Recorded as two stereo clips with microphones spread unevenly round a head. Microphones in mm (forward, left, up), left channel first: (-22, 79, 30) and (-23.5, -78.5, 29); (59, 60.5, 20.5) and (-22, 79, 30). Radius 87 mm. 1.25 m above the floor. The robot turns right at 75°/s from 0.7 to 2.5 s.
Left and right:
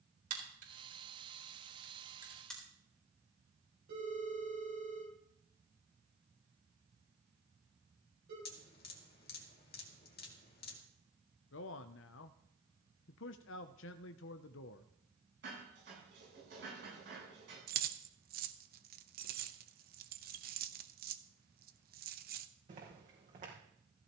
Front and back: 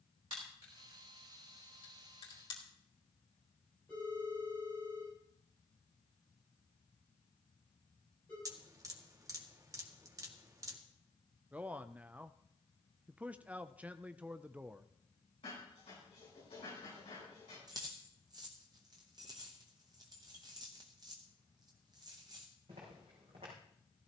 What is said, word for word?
Go on now. He pushed Alf gently toward the door.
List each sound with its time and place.
0.3 s a crack: 130° right, 4 m; by 2.6 s 5° left, 4 m
3.9 s a phone ringing: 90° right, 8 m
8.4 s dripping: 120° left, 2 m
11.5 s a man speaking: 90° left, 0.6 m
15.4 s dishes clattering: 60° right, 9 m
17.7 s keys jangling: 125° right, 0.8 m
22.7 s footsteps: 135° right, 4.5 m